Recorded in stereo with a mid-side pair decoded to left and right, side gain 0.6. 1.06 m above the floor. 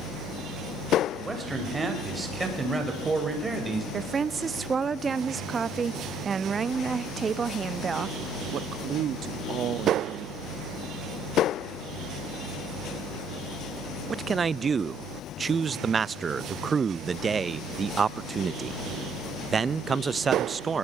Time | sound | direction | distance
1.1 | a man speaking | 20° right | 6 m
3.9 | a woman speaking | 30° right | 1.2 m
8.5 | a man speaking | 55° right | 0.9 m
14.1 | a man speaking | 30° right | 0.6 m